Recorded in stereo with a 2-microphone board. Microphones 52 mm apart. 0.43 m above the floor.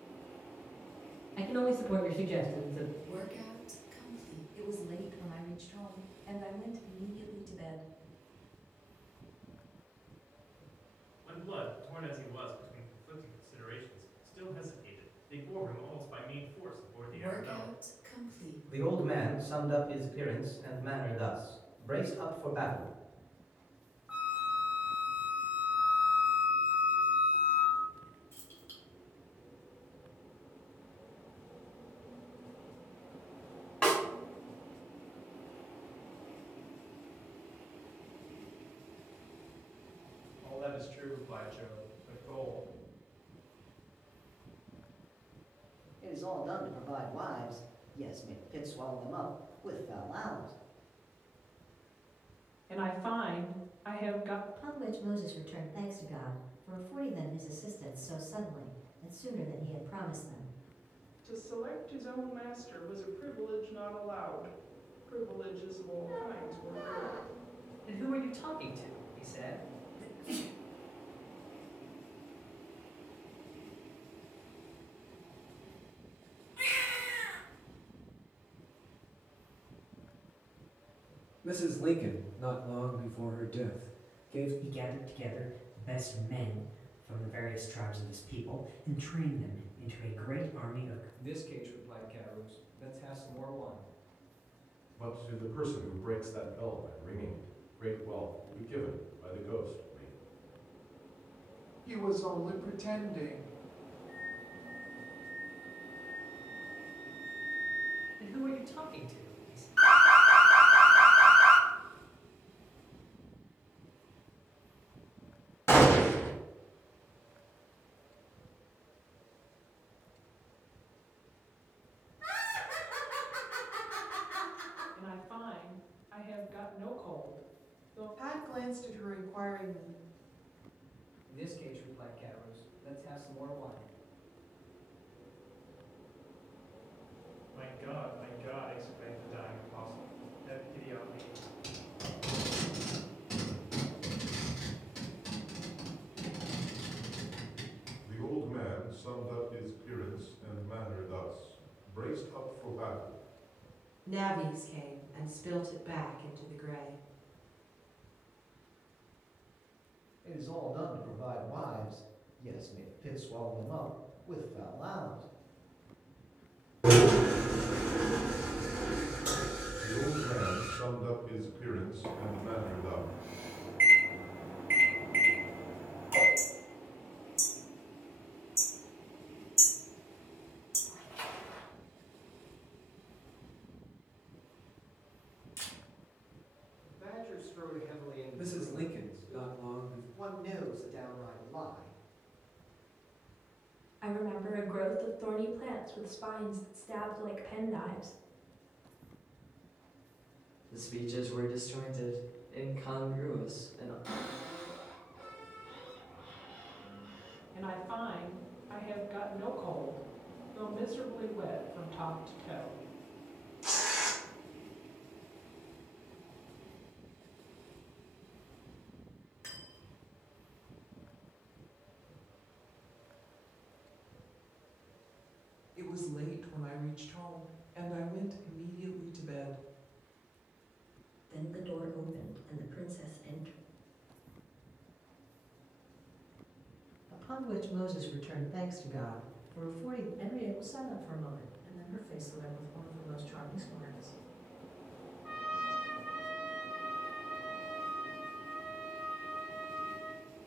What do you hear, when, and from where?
1.4 s a man speaking: 25° left (ahead or behind), 0.8 m
3.0 s a woman speaking: 5° right (ahead or behind), 0.9 m
4.5 s a woman speaking: 5° left (ahead or behind), 1.5 m
11.2 s a man speaking: 35° left (ahead or behind), 1.4 m
17.1 s a woman speaking: 30° left (ahead or behind), 1.9 m
18.7 s a man speaking: 25° right (ahead or behind), 1.8 m
24.1 s a flute: 20° right (ahead or behind), 0.8 m
28.3 s keys jangling: 50° left (ahead or behind), 0.9 m
33.8 s a snare drum: 25° left (ahead or behind), 1.4 m
40.4 s a man speaking: centre (ahead or behind), 1.4 m
46.0 s a man speaking: 10° right (ahead or behind), 0.8 m
52.7 s a woman speaking: 10° left (ahead or behind), 1.4 m
54.5 s a woman speaking: 30° right (ahead or behind), 1.1 m
61.2 s a woman speaking: 20° left (ahead or behind), 1.6 m
66.1 s a squeak: centre (ahead or behind), 1.6 m
67.9 s a man speaking: 20° left (ahead or behind), 1.0 m
70.0 s a sneeze: 5° right (ahead or behind), 1.3 m
76.6 s a baby crying: 30° left (ahead or behind), 1.8 m
81.4 s a man speaking: 35° left (ahead or behind), 0.9 m
84.6 s a man speaking: 30° left (ahead or behind), 1.7 m
91.2 s a man speaking: 5° right (ahead or behind), 0.8 m
95.0 s a man speaking: 25° left (ahead or behind), 1.8 m
101.9 s a woman speaking: 15° left (ahead or behind), 1.1 m
104.1 s a flute: 5° left (ahead or behind), 1.5 m
108.2 s a man speaking: centre (ahead or behind), 0.8 m
109.8 s an alarm: 10° left (ahead or behind), 0.9 m
115.7 s a gunshot: 55° left (ahead or behind), 0.8 m
122.2 s laughter: 40° left (ahead or behind), 1.7 m
125.0 s a woman speaking: 20° right (ahead or behind), 0.8 m
128.2 s a woman speaking: 15° left (ahead or behind), 1.8 m
131.3 s a man speaking: 25° left (ahead or behind), 1.8 m
137.5 s a man speaking: 15° right (ahead or behind), 1.1 m
141.2 s tape being pulled: 15° left (ahead or behind), 1.1 m
148.0 s a man speaking: centre (ahead or behind), 1.7 m
154.1 s a woman speaking: 35° right (ahead or behind), 1.2 m
160.2 s a man speaking: 15° right (ahead or behind), 0.9 m
166.8 s a drill: 20° right (ahead or behind), 1.0 m
169.8 s a man speaking: 10° right (ahead or behind), 1.0 m
172.0 s a microwave: 35° right (ahead or behind), 0.8 m
176.4 s hammering: 60° left (ahead or behind), 0.8 m
180.9 s a splash: 25° left (ahead or behind), 1.5 m
185.6 s a camera shutter: 65° left (ahead or behind), 0.9 m
186.9 s a man speaking: 45° left (ahead or behind), 1.6 m
188.4 s a man speaking: 5° left (ahead or behind), 1.4 m
190.2 s a man speaking: 10° right (ahead or behind), 1.4 m
194.0 s a woman speaking: 15° right (ahead or behind), 1.1 m
200.7 s a man speaking: 10° left (ahead or behind), 1.1 m
204.0 s a cupboard door: 15° left (ahead or behind), 1.7 m
207.5 s a woman speaking: 20° right (ahead or behind), 1.0 m
213.6 s tearing paper: 10° right (ahead or behind), 0.9 m
219.4 s cutlery clinking: 65° left (ahead or behind), 0.8 m
225.8 s a woman speaking: 15° right (ahead or behind), 0.8 m
231.3 s a woman speaking: centre (ahead or behind), 1.4 m
237.1 s a woman speaking: 5° right (ahead or behind), 1.8 m
240.2 s a woman speaking: 10° right (ahead or behind), 1.6 m
245.2 s a trumpet: 5° right (ahead or behind), 1.5 m